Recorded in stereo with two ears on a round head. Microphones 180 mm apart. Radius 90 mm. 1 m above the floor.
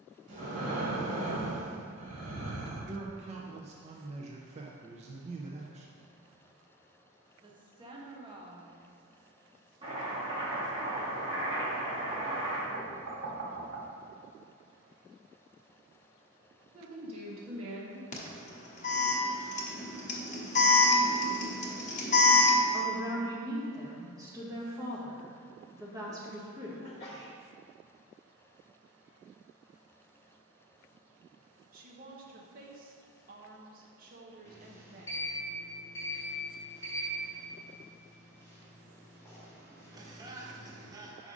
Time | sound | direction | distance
0.3 | breathing | 40° right (ahead or behind) | 2 m
2.9 | a man speaking | 30° right (ahead or behind) | 0.6 m
7.4 | a woman speaking | 25° right (ahead or behind) | 1.0 m
9.8 | chopping | 25° right (ahead or behind) | 2 m
12.7 | knocking | 70° right (ahead or behind) | 1.9 m
16.7 | a woman speaking | 70° right (ahead or behind) | 1.7 m
18.1 | an alarm | 35° left (ahead or behind) | 0.9 m
22.7 | a woman speaking | 15° right (ahead or behind) | 1.3 m
26.8 | a sneeze | 30° left (ahead or behind) | 0.9 m
31.7 | a woman speaking | 45° right (ahead or behind) | 0.9 m
34.5 | a sliding door | 15° left (ahead or behind) | 1.8 m
39.9 | laughter | 20° right (ahead or behind) | 1.0 m